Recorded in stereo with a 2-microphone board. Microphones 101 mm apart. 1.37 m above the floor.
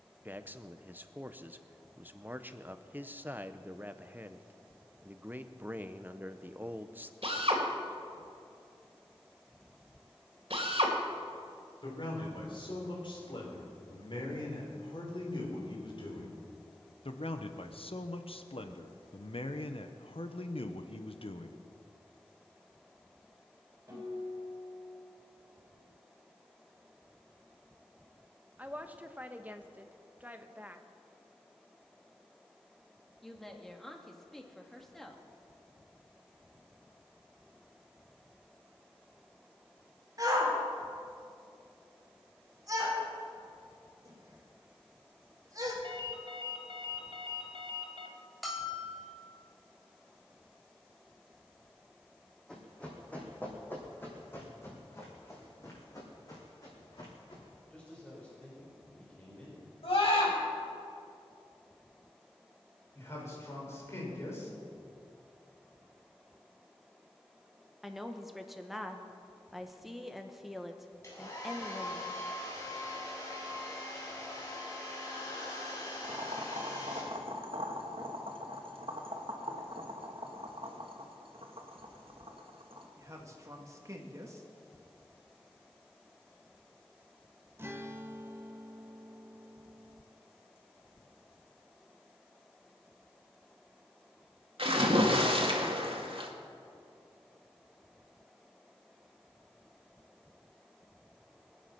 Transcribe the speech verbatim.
Jackson, with his forces, was marching up his side of the Rappahannock, the great brain under the old... Surrounded by so much splendor, Marionette hardly knew what he was doing. Surrounded by so much splendor, the Marionette hardly knew what he was doing. I watched her fight against it, drive it back. You let your auntie speak for herself. Have a strong skin, yes? I know he's rich in that. I see and feel it in any woman. You have a strong skin, yes?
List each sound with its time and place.
0.2 s a man speaking: 20° right (ahead or behind), 0.8 m
7.2 s a drill: 65° right (ahead or behind), 2.5 m
11.8 s a man speaking: 55° left (ahead or behind), 4 m
17.1 s a man speaking: 65° left (ahead or behind), 1.0 m
23.9 s a guitar: 30° right (ahead or behind), 7.5 m
28.6 s a woman speaking: 15° right (ahead or behind), 1.1 m
33.2 s a woman speaking: centre (ahead or behind), 1.8 m
40.2 s a shout: 35° right (ahead or behind), 3.5 m
45.8 s a ringtone: 55° right (ahead or behind), 2.0 m
48.4 s a bell: centre (ahead or behind), 2.5 m
52.5 s running footsteps: 10° left (ahead or behind), 4.5 m; by 57.6 s 40° left (ahead or behind), 6 m
57.7 s a man speaking: 15° left (ahead or behind), 5.5 m
59.8 s a scream: 70° left (ahead or behind), 6.5 m
63.0 s a man speaking: 25° left (ahead or behind), 5.5 m
67.8 s a woman speaking: 5° right (ahead or behind), 1.3 m
71.0 s a hair dryer: 30° left (ahead or behind), 6.5 m
76.0 s boiling: 60° right (ahead or behind), 1.8 m
83.0 s a man speaking: 30° right (ahead or behind), 2 m
87.6 s a guitar: 25° right (ahead or behind), 0.9 m
94.6 s a splash: 65° right (ahead or behind), 1.9 m